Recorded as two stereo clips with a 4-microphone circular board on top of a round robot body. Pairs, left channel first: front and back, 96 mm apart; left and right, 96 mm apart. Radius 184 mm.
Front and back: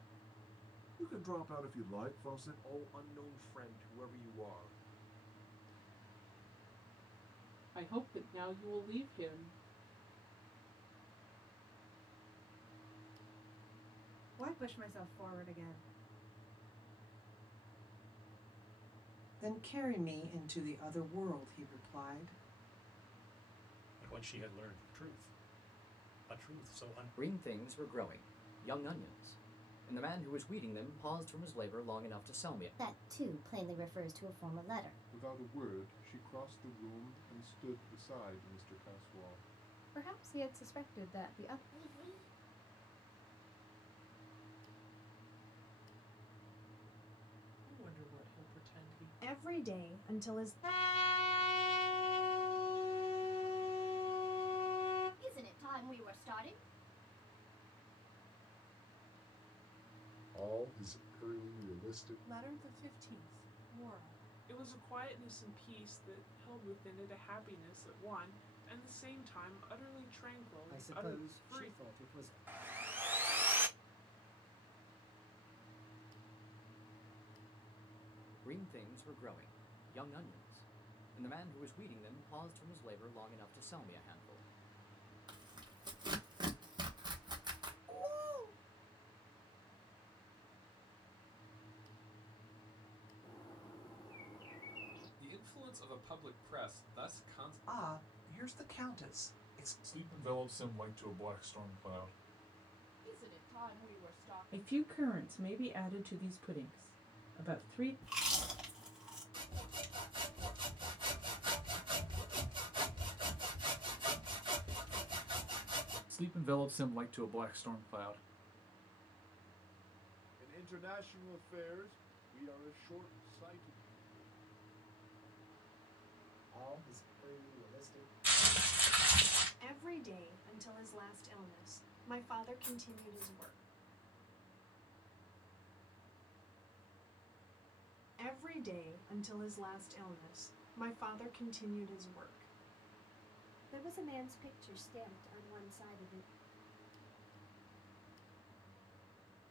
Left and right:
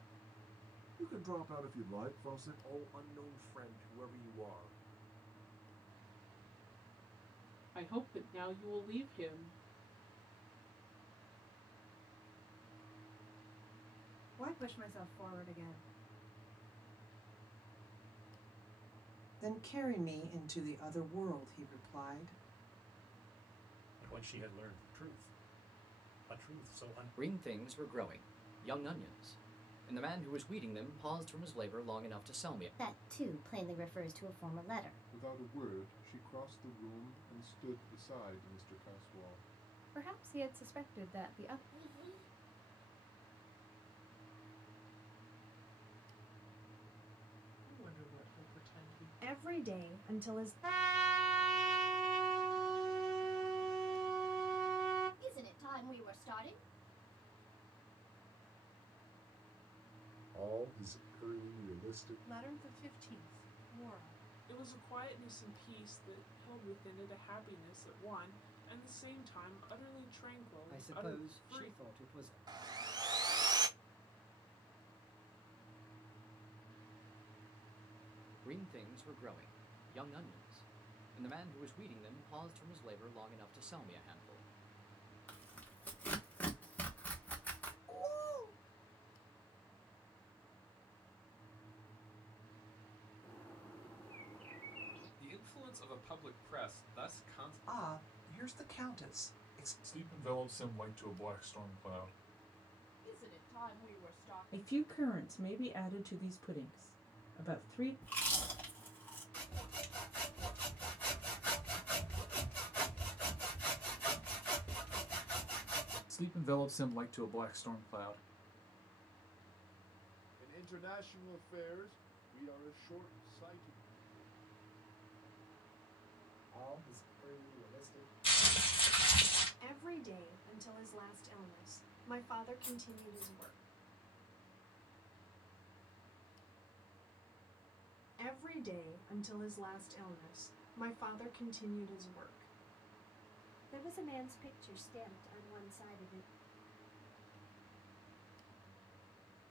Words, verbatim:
You can drop out if you'd like, Fawcett. Oh, unknown friend, whoever you are. I hope that now you will leave him. Why push myself forward again? Then carry me into the other world, he replied. When she had learned the truth. A truth so un- Green things were growing, young onions, and the man who was weeding them paused from his labor long enough to sell me a- That, too, plainly refers to a former letter. Without a word, she crossed the room and stood beside Mister Caswell. Perhaps he had suspected that the other... I wonder what he'll pretend he... Every day until his... Isn't it time we were starting? All his early realistic... Letter the fifteenth, Laura. It was a quietness and peace that held within it a happiness at one and the same time utterly tranquil. I suppose she thought it was... Green things were growing, young onions, and the man who was weeding them paused from his labor long enough to sell me a handful. The influence of a public press thus const- Ah, here's the Countess. Ex- Sleep envelops him like to a black storm cloud. Isn't it time we were starting? A few currants may be added to these puddings. About three... Sleep envelops him like to a black storm cloud. In international affairs, we are a short-sighted. All his early realistic. Every day until his last illness, my father continued his work. Every day until his last illness, my father continued his work. There was a man's picture stamped on one side of it.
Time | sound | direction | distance
1.0 | a man speaking | 90° right | 1.6 m
2.6 | a man speaking | 70° right | 1.0 m
7.8 | a woman speaking | 165° right | 1.4 m
14.4 | a woman speaking | 105° left | 1.4 m
19.4 | a woman speaking | 125° left | 1.5 m
24.0 | a man speaking | 90° right | 1.3 m
27.2 | a man speaking | 5° right | 0.9 m
32.8 | a woman speaking | 165° left | 1.0 m
35.1 | a man speaking | 75° left | 0.8 m
40.0 | a woman speaking | 35° right | 0.9 m
41.7 | a child speaking | 85° right | 0.8 m
47.7 | a woman speaking | 110° left | 1.7 m
49.2 | a woman speaking | 30° right | 0.9 m
50.6 | a trumpet | straight ahead | 0.5 m
55.2 | a woman speaking | 110° left | 1.4 m
60.3 | a man speaking | 105° right | 1.2 m
62.2 | a woman speaking | 165° left | 1.1 m
64.5 | a woman speaking | 75° left | 1.0 m
70.7 | a man speaking | 160° right | 0.8 m
72.5 | sawing | 115° right | 0.7 m
78.5 | a man speaking | 25° right | 0.7 m
85.3 | tearing paper | 160° left | 1.1 m
87.9 | a bird | 125° left | 0.9 m
93.2 | a bird | 25° left | 1.6 m
95.2 | a man speaking | 165° left | 1.7 m
97.7 | a woman speaking | 45° left | 1.4 m
99.8 | a man speaking | 165° left | 1.7 m
103.0 | a woman speaking | 155° left | 1.0 m
104.5 | a woman speaking | 120° left | 0.9 m
108.0 | chewing | 110° left | 1.3 m
109.3 | sawing | 165° left | 1.5 m
116.1 | a man speaking | 120° left | 0.8 m
120.4 | a man speaking | 120° left | 1.1 m
126.5 | a man speaking | 150° left | 1.7 m
128.2 | crumpling | 110° left | 1.4 m
129.6 | a woman speaking | 100° left | 1.7 m
132.6 | cutlery clinking | 80° left | 1.0 m
138.2 | a woman speaking | 105° left | 1.9 m
143.7 | a woman speaking | 145° left | 1.7 m